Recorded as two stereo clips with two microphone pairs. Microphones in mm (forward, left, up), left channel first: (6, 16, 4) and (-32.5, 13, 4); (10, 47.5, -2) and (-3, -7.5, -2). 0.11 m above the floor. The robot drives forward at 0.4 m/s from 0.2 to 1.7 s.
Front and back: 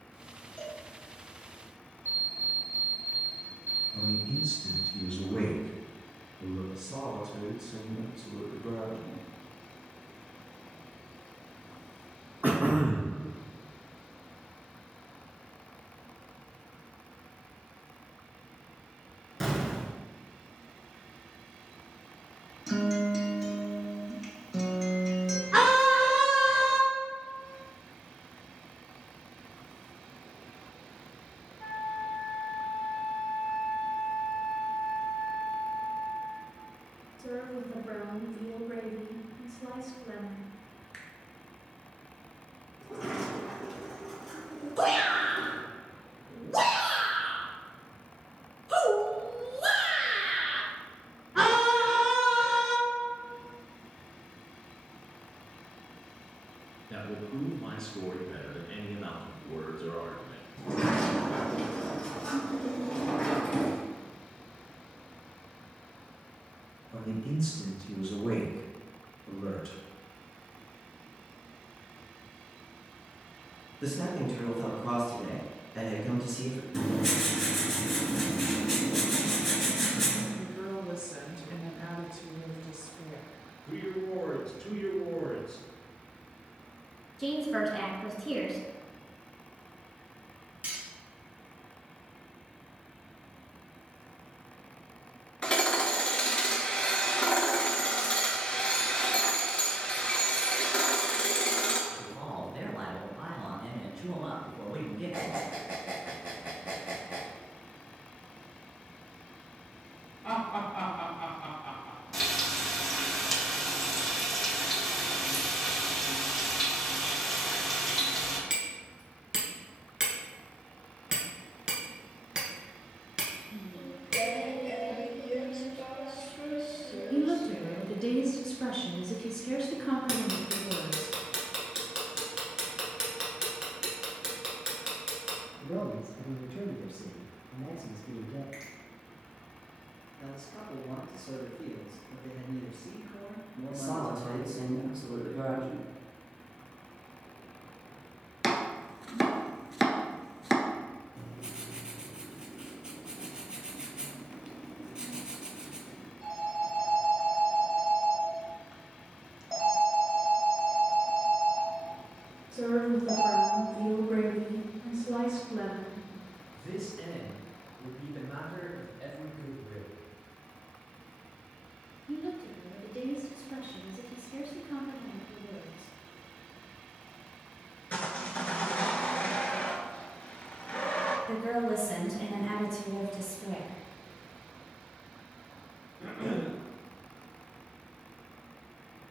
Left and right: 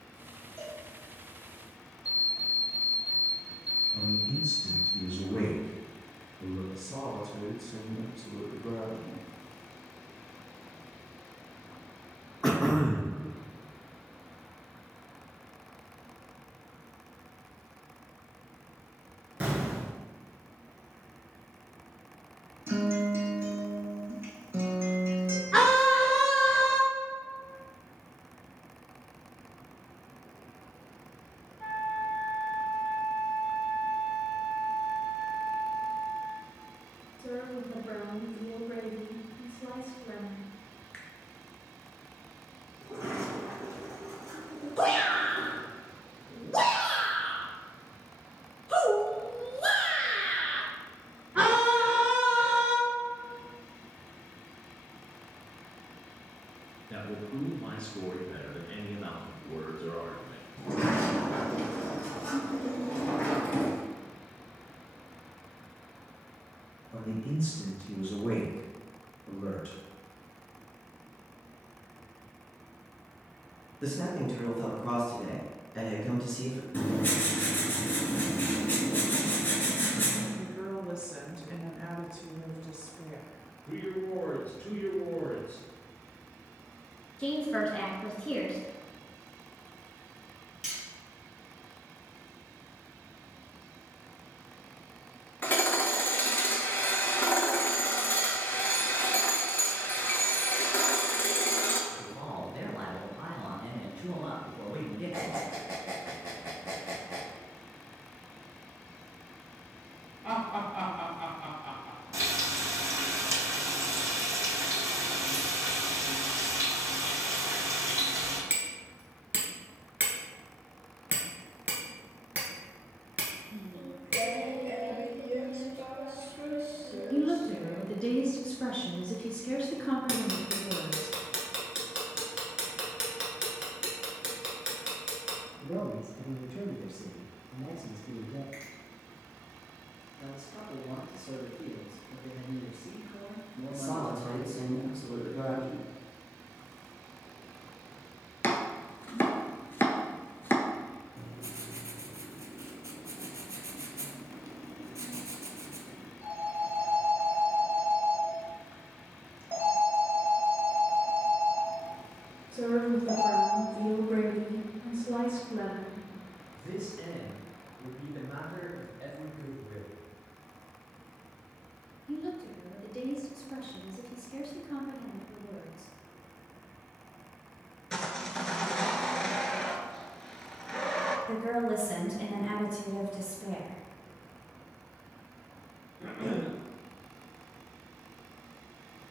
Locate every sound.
0.6 s a cowbell: 25° left, 1.8 m
2.0 s an alarm clock: 170° right, 1.4 m
3.9 s a man speaking: 30° left, 1.9 m
6.7 s a man speaking: 165° left, 1.1 m
12.4 s throat clearing: 160° left, 0.9 m
19.4 s an explosion: 90° right, 0.8 m
22.7 s a guitar: 90° right, 0.8 m
25.5 s a scream: 145° left, 1.3 m
31.6 s a flute: 20° right, 1.7 m
37.2 s a woman speaking: 90° left, 1.3 m
40.9 s a finger snap: 55° left, 0.9 m
42.8 s a sliding door: 90° right, 1.2 m
44.8 s a shout: 125° left, 1.1 m
51.4 s a scream: 115° right, 1.1 m
56.9 s a man speaking: 55° left, 1.1 m
60.6 s a sliding door: 35° left, 1.7 m
66.9 s a man speaking: 60° left, 1.3 m
73.8 s a man speaking: 130° left, 1.2 m
76.7 s writing: 90° left, 1.9 m
80.4 s a woman speaking: 155° right, 1.1 m
83.7 s a man speaking: 50° left, 1.7 m
87.2 s a woman speaking: 95° left, 1.1 m
90.6 s cutlery clinking: 170° left, 1.5 m
95.4 s hammering: 60° left, 0.5 m
101.9 s a man speaking: 125° right, 1.2 m
105.1 s a squeak: 145° right, 1.6 m
110.2 s laughter: 60° right, 1.9 m
112.1 s frying: 85° right, 0.8 m
118.5 s hammering: 130° right, 1.0 m
123.5 s singing: 75° right, 0.6 m
127.1 s a woman speaking: 55° left, 1.3 m
130.1 s ticking: 155° right, 1.1 m
135.6 s a man speaking: 170° right, 1.9 m
138.5 s a finger snap: 135° left, 1.6 m
140.2 s a man speaking: 55° right, 1.4 m
143.7 s a man speaking: 160° left, 1.8 m
148.4 s chopping: 100° left, 0.5 m
151.2 s writing: 115° right, 0.6 m
156.2 s a phone ringing: 115° right, 0.8 m
162.5 s a woman speaking: 140° right, 1.8 m
166.5 s a man speaking: 100° right, 1.8 m
172.1 s a woman speaking: 165° left, 2.0 m
177.9 s sawing: 5° left, 0.5 m
181.3 s a woman speaking: 80° right, 1.4 m
186.0 s a cough: 150° right, 1.1 m